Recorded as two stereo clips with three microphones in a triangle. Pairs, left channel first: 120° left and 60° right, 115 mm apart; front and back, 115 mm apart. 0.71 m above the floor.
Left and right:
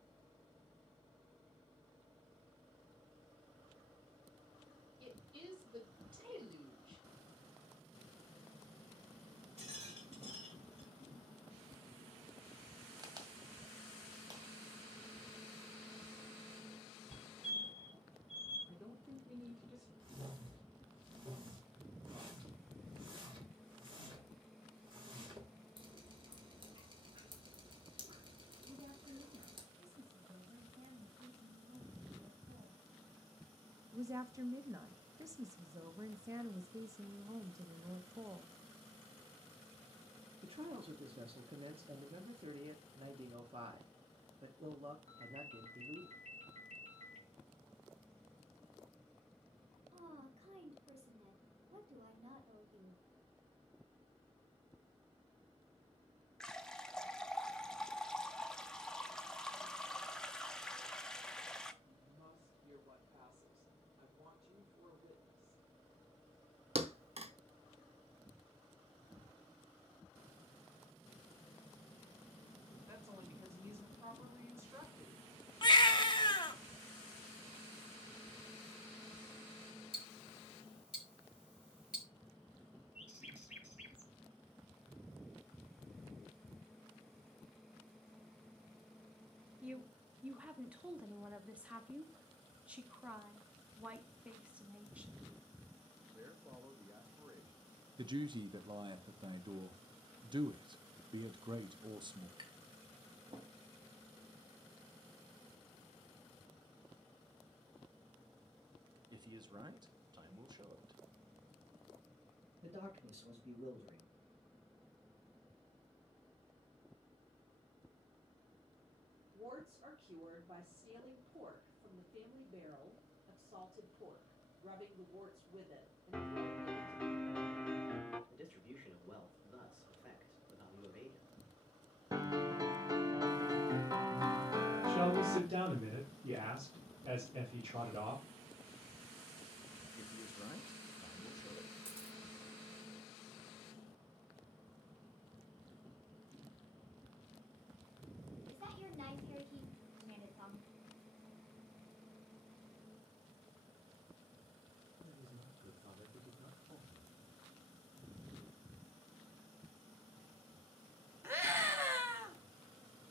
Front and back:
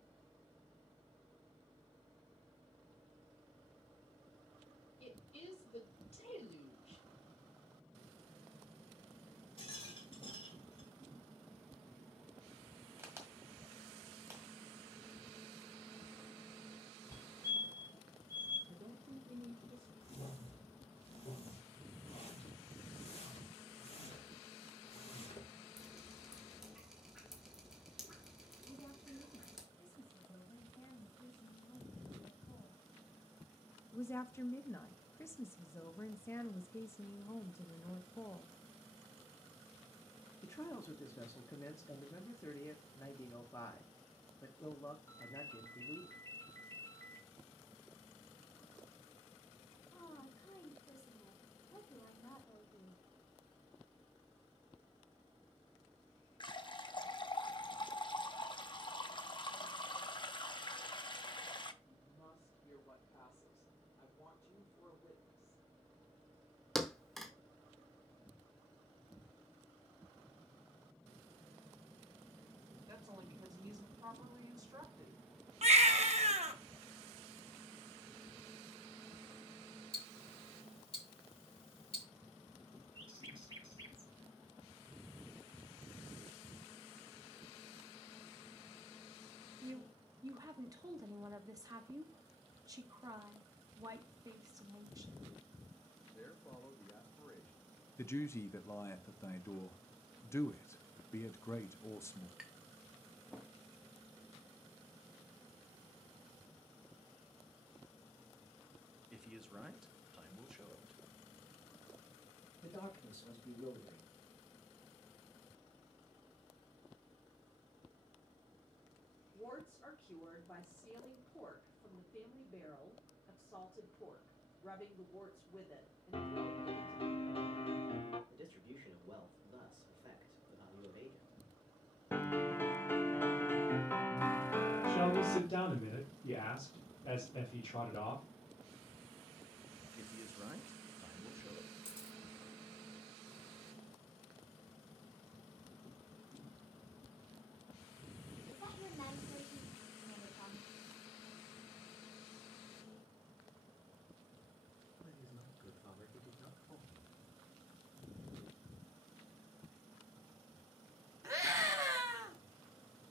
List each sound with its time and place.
5.0 s a woman speaking: 20° right, 2.5 m
9.6 s a rattle: 35° right, 1.8 m
13.0 s a crack: 115° right, 1.6 m
17.1 s a fire alarm: 65° right, 5 m
18.7 s a woman speaking: 145° right, 1.6 m
20.0 s a whoosh: 20° right, 2.5 m
25.8 s dripping: 95° right, 1.5 m
28.6 s a woman speaking: 55° right, 4 m
33.9 s a woman speaking: 40° right, 0.6 m
40.4 s a man speaking: 60° right, 0.9 m
45.1 s a ringtone: 65° right, 2.5 m
49.9 s a woman speaking: 60° right, 1.6 m
56.4 s a running tap: 40° left, 0.5 m
61.8 s a woman speaking: 65° right, 2 m
66.8 s a thud: 90° right, 0.7 m
72.9 s a woman speaking: 125° right, 2.5 m
75.6 s a baby crying: 170° left, 0.8 m
79.9 s ticking: 20° left, 1.4 m
83.0 s a bird: 135° right, 3.5 m
89.6 s a woman speaking: 135° right, 1.1 m
96.1 s a man speaking: 45° right, 0.9 m
98.0 s a man speaking: 55° right, 0.6 m
102.4 s tapping: 100° right, 1.0 m
109.1 s a man speaking: 100° right, 0.7 m
112.6 s a man speaking: 65° right, 4 m
119.3 s a woman speaking: 70° right, 1.7 m
126.1 s a piano: 40° left, 0.6 m
128.3 s a man speaking: 140° right, 3 m
132.1 s a piano: 55° right, 0.7 m
134.9 s a man speaking: 40° right, 2 m
140.0 s a man speaking: 135° left, 0.6 m
141.8 s a camera shutter: 135° right, 3.5 m
148.5 s a woman speaking: 55° right, 3 m
155.0 s a man speaking: 80° right, 2.5 m
161.2 s a scream: 125° right, 1.1 m